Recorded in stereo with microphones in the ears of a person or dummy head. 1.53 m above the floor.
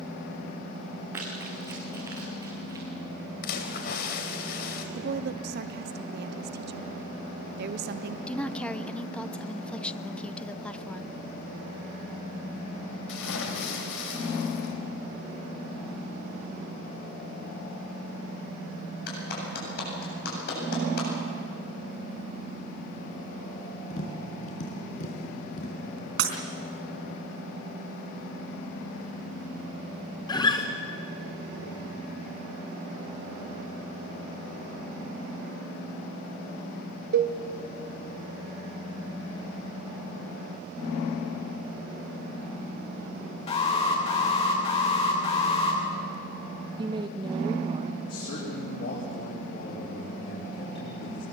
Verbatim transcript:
The boy looked sarcastically at his teacher. There was something. Do not carry any thoughts of infliction with you to the platform. You made no remark. Certain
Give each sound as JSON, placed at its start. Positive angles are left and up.
{"t": 1.1, "sound": "running footsteps", "side_deg": -10, "distance_m": 6.0}
{"t": 3.4, "sound": "a splash", "side_deg": 60, "distance_m": 3.0}
{"t": 5.0, "sound": "a woman speaking", "side_deg": -55, "distance_m": 0.8}
{"t": 8.3, "sound": "a woman speaking", "side_deg": 10, "distance_m": 0.8}
{"t": 13.1, "sound": "a splash", "side_deg": 75, "distance_m": 3.5}
{"t": 19.1, "sound": "a clap", "side_deg": 65, "distance_m": 8.0}
{"t": 23.9, "sound": "tapping", "side_deg": 50, "distance_m": 5.5}
{"t": 26.2, "sound": "breaking glass", "side_deg": -75, "distance_m": 4.0}
{"t": 30.3, "sound": "a guitar", "side_deg": 20, "distance_m": 1.9}
{"t": 37.1, "sound": "a cowbell", "side_deg": -55, "distance_m": 1.0}
{"t": 43.5, "sound": "an alarm", "side_deg": 25, "distance_m": 3.0}
{"t": 46.8, "sound": "a woman speaking", "side_deg": -20, "distance_m": 1.3}
{"t": 48.1, "sound": "a man speaking", "side_deg": 55, "distance_m": 5.0}